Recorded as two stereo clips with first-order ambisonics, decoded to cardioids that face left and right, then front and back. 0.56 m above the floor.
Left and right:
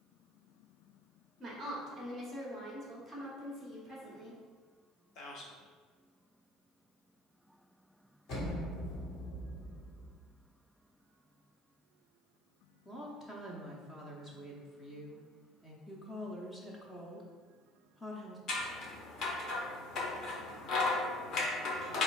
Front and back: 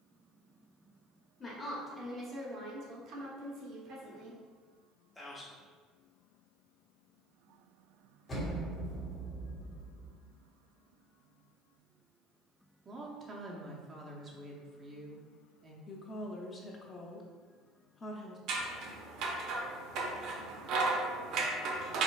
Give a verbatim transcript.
My aunt and the Miss Irvines will come up and see you presently. Thousand. Long time my father was waiting for you, and you callers had called. Hothouse.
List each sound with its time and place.
1.4 s a woman speaking: 25° right, 0.8 m; by 4.4 s 160° left, 2 m
5.2 s a man speaking: 85° left, 0.8 m
8.3 s an explosion: 75° left, 1.7 m
12.8 s a woman speaking: 150° left, 0.6 m
15.9 s a woman speaking: 20° left, 0.6 m
18.5 s scissors: 145° left, 0.7 m